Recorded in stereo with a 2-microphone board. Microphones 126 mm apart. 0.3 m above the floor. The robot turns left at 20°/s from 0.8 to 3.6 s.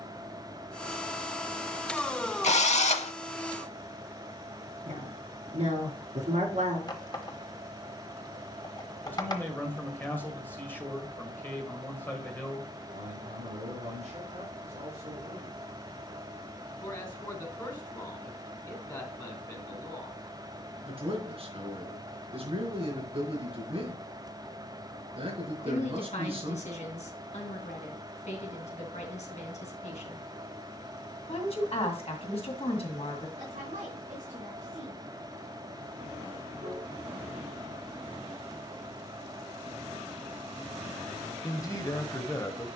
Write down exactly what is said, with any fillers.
No, with Mark Wilde. What's the one they run from a castle to the seashore, from a cave on one side of a hill? Whereas for the first one, it got much better along. The greatness, however, is merely an ability to win. Back of it, there Bitterly must be some decisions, unregretted, faded into the brightness of anticipation. Why would you ask after Mister Thornton, Margaret? Let's have light. It's too dark to see. Indeed, after that,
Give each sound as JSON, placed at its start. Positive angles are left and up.
{"t": 2.4, "sound": "a drill", "side_deg": 65, "distance_m": 0.6}
{"t": 4.8, "sound": "a woman speaking", "side_deg": -65, "distance_m": 4.5}
{"t": 6.9, "sound": "a running tap", "side_deg": 35, "distance_m": 0.9}
{"t": 9.1, "sound": "a man speaking", "side_deg": 15, "distance_m": 1.5}
{"t": 12.9, "sound": "a man speaking", "side_deg": -65, "distance_m": 2.5}
{"t": 16.8, "sound": "a man speaking", "side_deg": 30, "distance_m": 1.6}
{"t": 20.9, "sound": "a man speaking", "side_deg": -50, "distance_m": 3.5}
{"t": 25.6, "sound": "a woman speaking", "side_deg": 65, "distance_m": 2.5}
{"t": 31.3, "sound": "a woman speaking", "side_deg": 55, "distance_m": 2.0}
{"t": 33.4, "sound": "a woman speaking", "side_deg": -65, "distance_m": 4.0}
{"t": 36.6, "sound": "a piano", "side_deg": -75, "distance_m": 3.5}
{"t": 41.4, "sound": "a man speaking", "side_deg": 30, "distance_m": 1.0}